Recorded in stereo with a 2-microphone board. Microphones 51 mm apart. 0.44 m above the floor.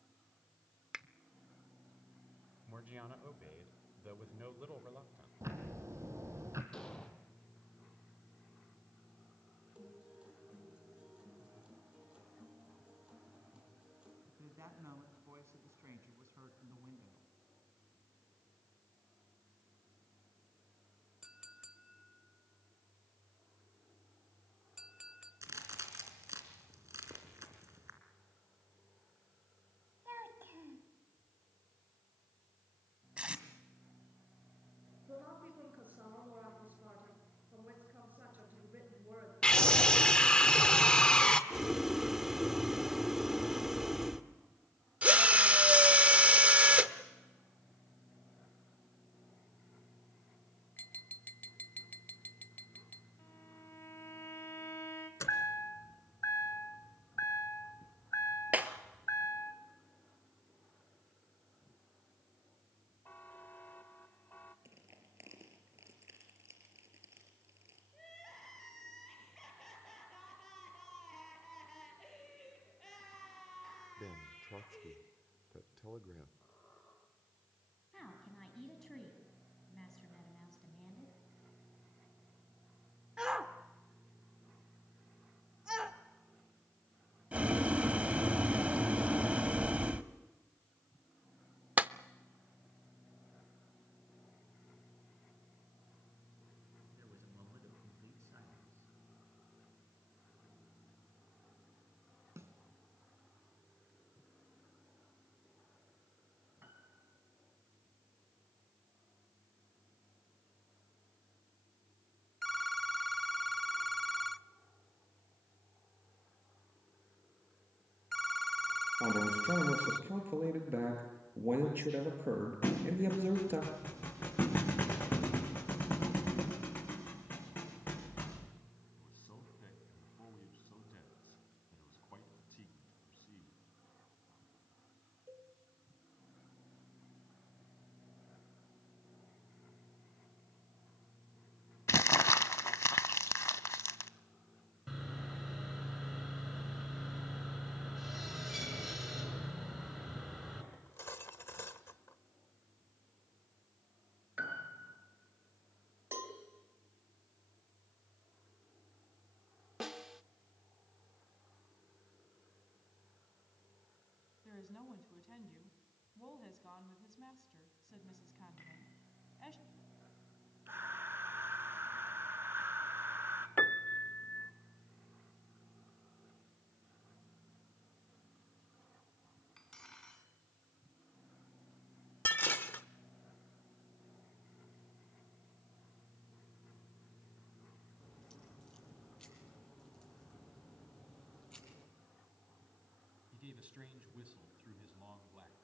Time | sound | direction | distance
0.9 | a finger snap | 15° right (ahead or behind) | 0.6 m
2.7 | a man speaking | 35° right (ahead or behind) | 1.8 m
5.4 | ticking | 70° right (ahead or behind) | 2.5 m
6.7 | an explosion | 15° left (ahead or behind) | 3 m
9.8 | a guitar | 25° right (ahead or behind) | 5.5 m
14.4 | a woman speaking | 70° right (ahead or behind) | 3.5 m
21.2 | a clink | 10° right (ahead or behind) | 1.3 m
25.4 | a crack | 85° right | 3.5 m
30.1 | a child speaking | 50° right (ahead or behind) | 2.5 m
33.2 | tape being pulled | 25° right (ahead or behind) | 2 m
35.1 | a woman speaking | 40° right (ahead or behind) | 9 m
39.4 | a scream | 20° left (ahead or behind) | 1.5 m
41.5 | boiling | 10° right (ahead or behind) | 1.5 m
45.0 | a drill | 30° right (ahead or behind) | 1.2 m
50.8 | tapping | 40° left (ahead or behind) | 0.8 m
53.2 | a violin | 65° left (ahead or behind) | 2.5 m
55.2 | a chime | 85° left | 2.0 m
58.5 | breaking glass | 35° right (ahead or behind) | 1.6 m
63.0 | a buzzer | 40° left (ahead or behind) | 1.9 m
64.7 | crushing | 70° right (ahead or behind) | 4 m
67.9 | crying | 5° left (ahead or behind) | 6.5 m
74.0 | a man speaking | centre (ahead or behind) | 0.9 m
76.4 | a squeak | 35° left (ahead or behind) | 8.5 m
77.9 | a woman speaking | 5° left (ahead or behind) | 4 m
83.2 | a shout | 20° right (ahead or behind) | 1.0 m
87.3 | boiling | 25° right (ahead or behind) | 1.0 m
91.8 | a clap | 35° right (ahead or behind) | 0.7 m
96.9 | a man speaking | 75° right (ahead or behind) | 5 m
102.4 | a snare drum | 65° right (ahead or behind) | 3.5 m
106.6 | a piano | 50° right (ahead or behind) | 3.5 m
112.4 | a phone ringing | centre (ahead or behind) | 0.6 m
119.0 | a man speaking | 45° right (ahead or behind) | 7 m
122.6 | a thud | 45° left (ahead or behind) | 4 m
129.0 | a man speaking | 35° left (ahead or behind) | 2.5 m
135.3 | a cowbell | 50° right (ahead or behind) | 5.5 m
141.9 | crumpling | 80° left | 0.7 m
144.9 | sawing | 5° right (ahead or behind) | 6.5 m
150.7 | cutlery clinking | 55° left (ahead or behind) | 1.0 m
154.4 | a piano | 35° right (ahead or behind) | 6 m
156.1 | a cowbell | 55° right (ahead or behind) | 3.5 m
159.8 | a snare drum | 10° right (ahead or behind) | 0.6 m
164.4 | a woman speaking | 5° left (ahead or behind) | 3.5 m
168.6 | tapping | 30° left (ahead or behind) | 6.5 m
170.7 | breathing | 55° right (ahead or behind) | 1.2 m
173.6 | a piano | 40° left (ahead or behind) | 0.6 m
179.6 | cutlery clinking | 10° left (ahead or behind) | 2.5 m
182.2 | dishes clattering | 45° left (ahead or behind) | 0.7 m
188.0 | a crack | 15° left (ahead or behind) | 6 m
193.3 | a man speaking | 25° right (ahead or behind) | 3 m